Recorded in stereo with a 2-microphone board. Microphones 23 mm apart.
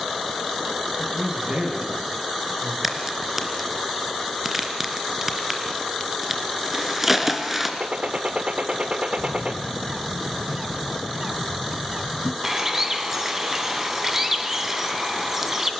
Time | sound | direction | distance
1.0 | a man speaking | 35° right (ahead or behind) | 9 m
2.8 | a crack | 10° right (ahead or behind) | 2.5 m
7.8 | a gunshot | 55° right (ahead or behind) | 1.6 m
9.2 | a bird | 30° right (ahead or behind) | 2.5 m
12.4 | a bird | 15° right (ahead or behind) | 2.0 m